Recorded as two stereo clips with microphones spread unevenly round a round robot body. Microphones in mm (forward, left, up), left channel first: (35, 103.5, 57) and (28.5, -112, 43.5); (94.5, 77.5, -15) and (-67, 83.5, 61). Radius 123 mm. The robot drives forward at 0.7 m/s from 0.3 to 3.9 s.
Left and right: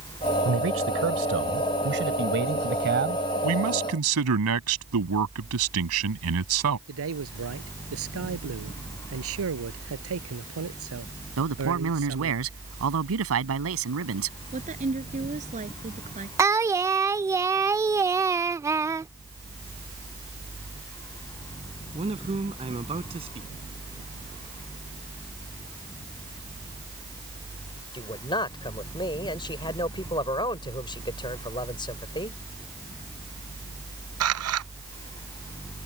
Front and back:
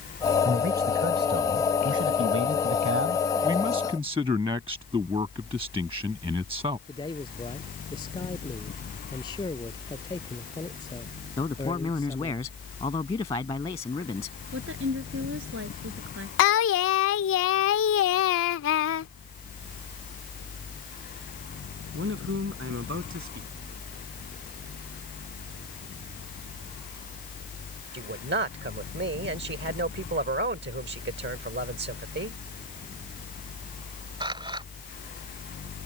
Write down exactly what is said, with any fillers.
When we reach the curbstone, who should it be waiting for the cab? We must consider next the work of distinction in itself. The day was bright, the sky blue, and Sherwood had taken upon itself. Though the poor milliner's wares, although beautified by lace and ribbons. What the interview was like with the client. Oh, yeah, yeah, yeah. One of whom I am about to speak. She would not come with me, and she had no people of her own to whom she could turn for love and sympathy.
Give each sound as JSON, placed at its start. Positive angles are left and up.
{"t": 0.5, "sound": "a man speaking", "azimuth_deg": -125}
{"t": 3.4, "sound": "a man speaking", "azimuth_deg": -110}
{"t": 6.9, "sound": "a man speaking", "azimuth_deg": -75}
{"t": 11.4, "sound": "a man speaking", "azimuth_deg": -75}
{"t": 14.5, "sound": "a woman speaking", "azimuth_deg": -155}
{"t": 16.4, "sound": "singing", "azimuth_deg": -15}
{"t": 21.9, "sound": "a man speaking", "azimuth_deg": -160}
{"t": 27.9, "sound": "a man speaking", "azimuth_deg": 160}
{"t": 34.2, "sound": "a camera shutter", "azimuth_deg": -110}